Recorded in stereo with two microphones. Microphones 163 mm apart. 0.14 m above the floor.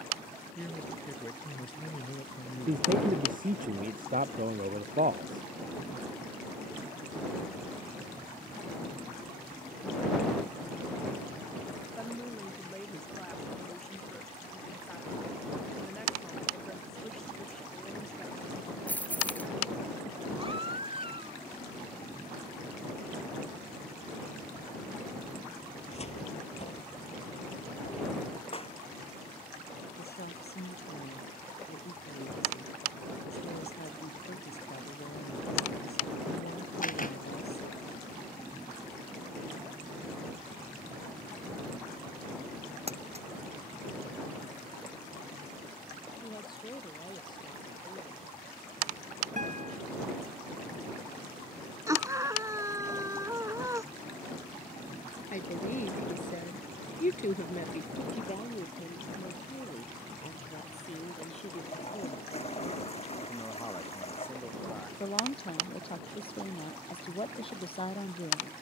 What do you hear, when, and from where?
0.5 s a man speaking: 5° left (ahead or behind); by 3.7 s 50° left (ahead or behind)
2.7 s a man speaking: 55° right (ahead or behind)
11.9 s a woman speaking: 5° left (ahead or behind)
18.9 s keys jangling: 10° left (ahead or behind)
20.4 s a baby crying: 35° right (ahead or behind)
25.9 s a cupboard door: 40° left (ahead or behind)
28.5 s a clap: 35° left (ahead or behind)
30.0 s a woman speaking: 80° left
36.8 s a camera shutter: 55° left (ahead or behind)
42.9 s crumpling: 40° right (ahead or behind)
46.2 s a woman speaking: 25° left (ahead or behind)
49.4 s a guitar: 50° right (ahead or behind)
51.9 s a scream: 20° right (ahead or behind)
55.3 s a woman speaking: 55° left (ahead or behind)
58.1 s a woman speaking: 45° left (ahead or behind)
61.6 s a toilet flushing: 40° left (ahead or behind)
63.3 s a man speaking: 15° left (ahead or behind)
65.0 s a woman speaking: 35° left (ahead or behind)